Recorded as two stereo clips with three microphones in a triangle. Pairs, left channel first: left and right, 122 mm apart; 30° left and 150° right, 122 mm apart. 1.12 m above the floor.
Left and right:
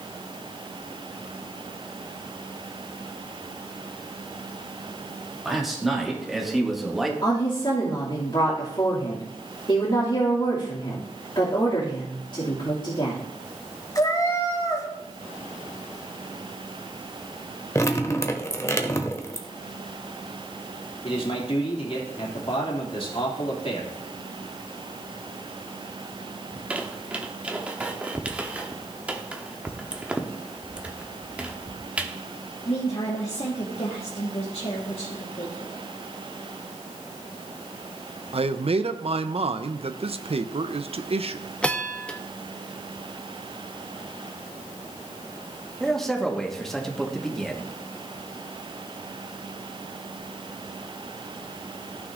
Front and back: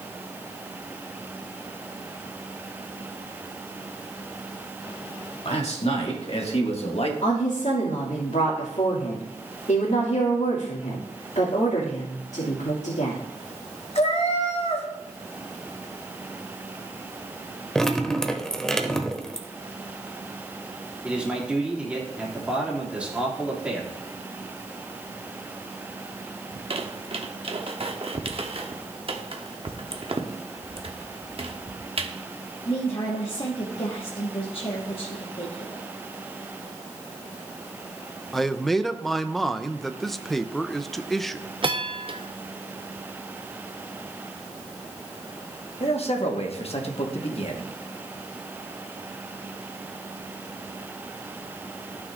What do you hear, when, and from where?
5.5 s a man speaking: straight ahead, 2.5 m
7.2 s a woman speaking: 40° left, 2.5 m
13.9 s a cat meowing: 35° left, 1.7 m
17.8 s dripping: 110° left, 0.9 m
21.0 s a man speaking: 130° left, 2.5 m
26.5 s a squeak: 170° right, 0.9 m
32.7 s a woman speaking: 60° left, 1.3 m
38.3 s a man speaking: 60° right, 0.6 m
41.6 s a bell: 170° left, 0.8 m
45.8 s a man speaking: 5° left, 1.3 m